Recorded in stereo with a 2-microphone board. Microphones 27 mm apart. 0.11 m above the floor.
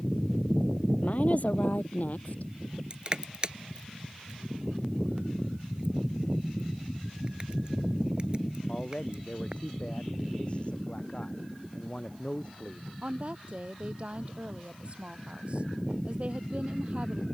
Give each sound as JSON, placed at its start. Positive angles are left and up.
{"t": 1.0, "sound": "a woman speaking", "side_deg": 50}
{"t": 2.9, "sound": "crushing", "side_deg": -35}
{"t": 8.7, "sound": "a man speaking", "side_deg": 40}
{"t": 13.0, "sound": "a woman speaking", "side_deg": -40}